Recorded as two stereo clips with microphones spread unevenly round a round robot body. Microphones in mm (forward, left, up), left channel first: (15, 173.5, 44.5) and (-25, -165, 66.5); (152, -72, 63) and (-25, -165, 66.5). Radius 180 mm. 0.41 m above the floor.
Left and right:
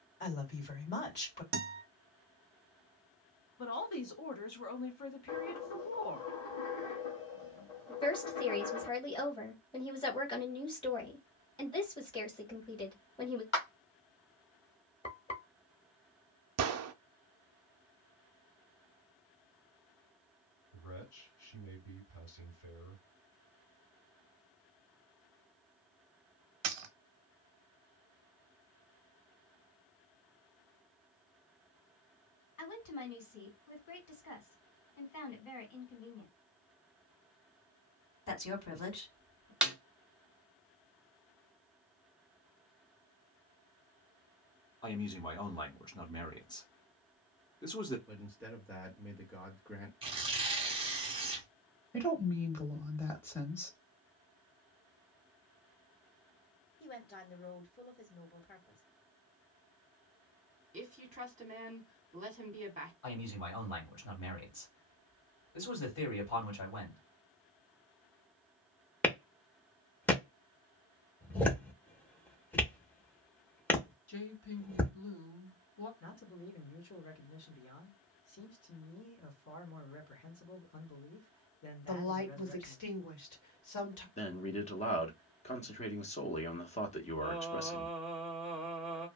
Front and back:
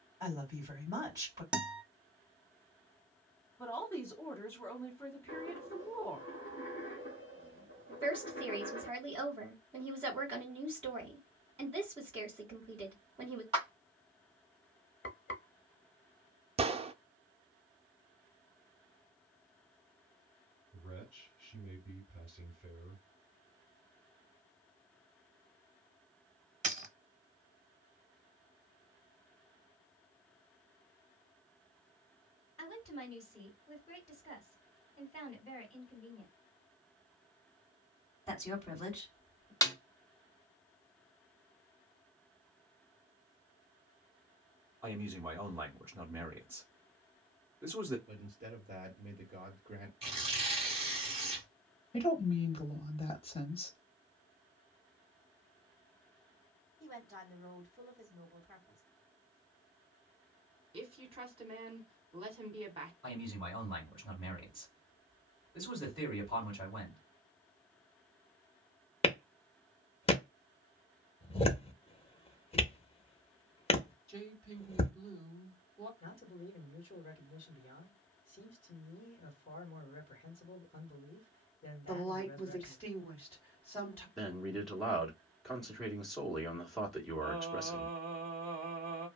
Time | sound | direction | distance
0.2 | a woman speaking | 135° left | 2.0 m
1.5 | a guitar | 70° right | 0.8 m
3.6 | a woman speaking | 105° left | 1.2 m
5.3 | a dropped coin | 85° left | 0.8 m
7.9 | a woman speaking | 150° left | 1.6 m
13.5 | a clap | 140° left | 1.6 m
15.0 | frying | 15° left | 0.8 m
16.6 | a gunshot | 100° right | 0.5 m
20.7 | a man speaking | 110° left | 2.5 m
26.6 | a dropped coin | 100° right | 0.7 m
32.6 | a woman speaking | 105° left | 2 m
38.3 | a woman speaking | 105° left | 2.5 m
39.6 | a snare drum | 5° right | 0.8 m
44.8 | a man speaking | 140° left | 1.0 m
48.1 | a man speaking | 165° left | 1.9 m
50.0 | tearing paper | 160° right | 1.0 m
51.9 | a woman speaking | 15° left | 1.0 m
56.8 | a woman speaking | 135° left | 1.8 m
60.7 | a woman speaking | 145° right | 1.3 m
63.0 | a man speaking | 115° left | 2.0 m
69.0 | a clap | 10° left | 0.7 m
74.1 | a woman speaking | 90° left | 1.9 m
76.0 | a man speaking | 75° left | 1.8 m
81.9 | a woman speaking | 105° left | 1.7 m
84.2 | a man speaking | 115° left | 0.8 m
87.2 | singing | 170° left | 0.8 m